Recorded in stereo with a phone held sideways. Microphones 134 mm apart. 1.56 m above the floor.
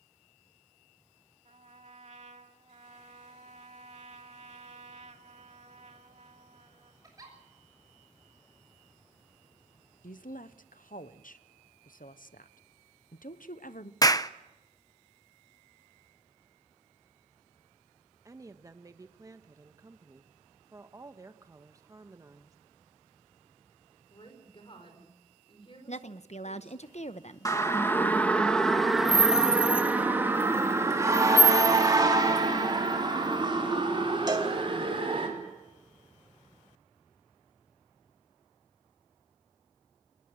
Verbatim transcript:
He's left college, Priscilla snapped. And don't you ever... Any of them may be planted in a company, for all their colors harmonized. Great God. Nothing must be allowed to interfere with them.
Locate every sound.
1.4 s a trumpet: 55° right (ahead or behind), 2.5 m
7.0 s a giggle: 25° right (ahead or behind), 6.5 m
10.0 s a woman speaking: 85° left, 0.8 m
14.0 s a clap: 25° left (ahead or behind), 0.7 m
18.2 s a woman speaking: 25° right (ahead or behind), 1.3 m
24.1 s a woman speaking: 40° left (ahead or behind), 5.5 m
25.9 s a woman speaking: 55° left (ahead or behind), 0.9 m
27.4 s a siren: 25° left (ahead or behind), 2.5 m; by 35.3 s 40° right (ahead or behind), 6 m
34.3 s a cowbell: 30° right (ahead or behind), 3 m